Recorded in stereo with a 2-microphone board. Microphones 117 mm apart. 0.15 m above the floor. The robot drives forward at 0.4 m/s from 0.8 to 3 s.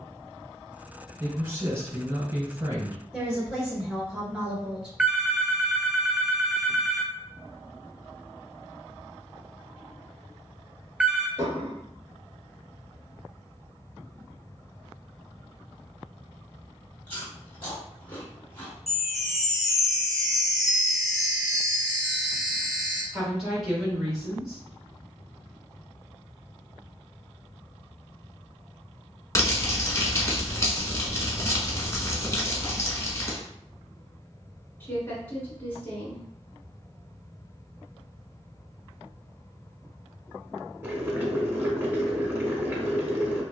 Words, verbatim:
They persist in not being afraid. There is a place in hell called Malavold. Haven't I given reasons? She affected disdain.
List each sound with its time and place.
1.2 s a man speaking: 20° right (ahead or behind), 1.5 m; by 3.0 s 25° right (ahead or behind), 1.2 m
3.1 s a woman speaking: 5° right (ahead or behind), 1.8 m
5.0 s a phone ringing: 10° right (ahead or behind), 0.7 m
11.4 s dishes clattering: 15° left (ahead or behind), 1.9 m
17.1 s chewing: 15° left (ahead or behind), 1.9 m
18.9 s a chime: centre (ahead or behind), 0.8 m
23.1 s a woman speaking: 5° right (ahead or behind), 1.6 m
29.4 s crumpling: 30° left (ahead or behind), 0.8 m
34.8 s a woman speaking: 15° left (ahead or behind), 1.5 m
40.8 s boiling: 20° right (ahead or behind), 0.7 m